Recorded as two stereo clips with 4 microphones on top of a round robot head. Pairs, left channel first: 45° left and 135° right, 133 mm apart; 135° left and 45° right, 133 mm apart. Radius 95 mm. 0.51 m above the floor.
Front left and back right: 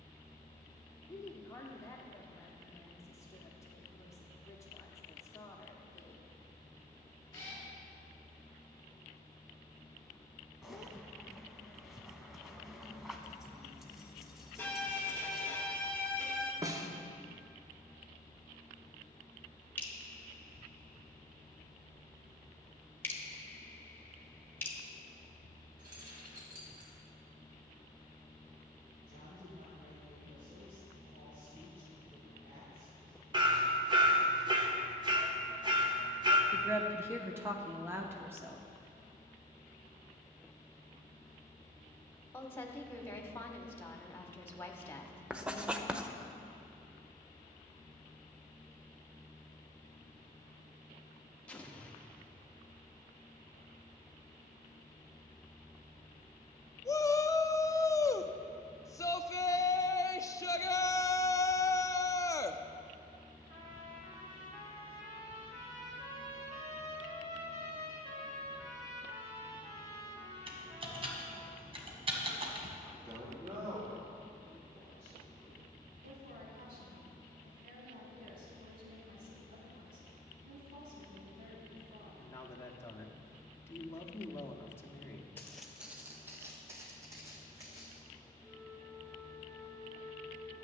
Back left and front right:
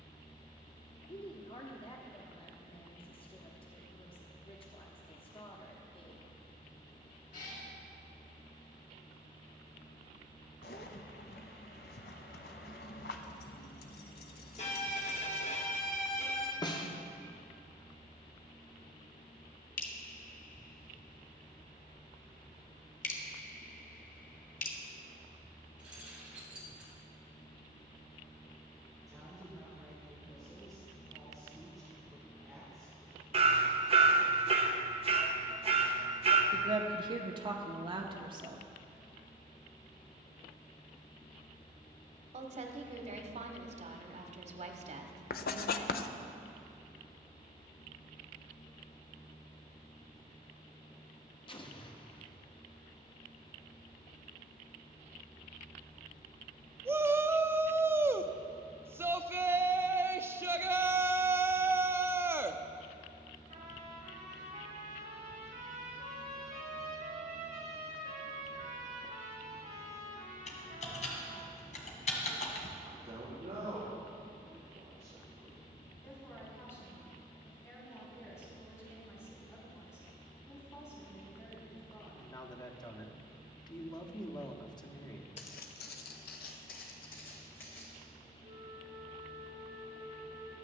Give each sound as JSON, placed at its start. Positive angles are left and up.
{"t": 1.1, "sound": "a woman speaking", "azimuth_deg": 105, "distance_m": 1.3}
{"t": 7.3, "sound": "a cat meowing", "azimuth_deg": 110, "distance_m": 4.0}
{"t": 10.6, "sound": "a zipper", "azimuth_deg": 140, "distance_m": 0.7}
{"t": 14.6, "sound": "a violin", "azimuth_deg": 120, "distance_m": 2.0}
{"t": 16.6, "sound": "a snare drum", "azimuth_deg": 175, "distance_m": 1.2}
{"t": 19.8, "sound": "dripping", "azimuth_deg": 120, "distance_m": 1.4}
{"t": 25.8, "sound": "keys jangling", "azimuth_deg": -130, "distance_m": 3.0}
{"t": 29.1, "sound": "a woman speaking", "azimuth_deg": -135, "distance_m": 4.0}
{"t": 33.3, "sound": "hammering", "azimuth_deg": -85, "distance_m": 1.4}
{"t": 36.5, "sound": "a woman speaking", "azimuth_deg": -70, "distance_m": 1.0}
{"t": 42.3, "sound": "a woman speaking", "azimuth_deg": -25, "distance_m": 1.4}
{"t": 45.3, "sound": "writing", "azimuth_deg": 145, "distance_m": 0.5}
{"t": 51.5, "sound": "an explosion", "azimuth_deg": 120, "distance_m": 1.2}
{"t": 56.9, "sound": "a shout", "azimuth_deg": 10, "distance_m": 0.7}
{"t": 63.5, "sound": "a trumpet", "azimuth_deg": -80, "distance_m": 3.5}
{"t": 70.5, "sound": "typing on a keyboard", "azimuth_deg": 175, "distance_m": 1.6}
{"t": 72.8, "sound": "a man speaking", "azimuth_deg": -90, "distance_m": 3.5}
{"t": 76.0, "sound": "a woman speaking", "azimuth_deg": -155, "distance_m": 4.0}
{"t": 82.2, "sound": "a man speaking", "azimuth_deg": 105, "distance_m": 1.4}
{"t": 85.4, "sound": "footsteps", "azimuth_deg": 115, "distance_m": 0.5}
{"t": 88.4, "sound": "a flute", "azimuth_deg": -95, "distance_m": 4.0}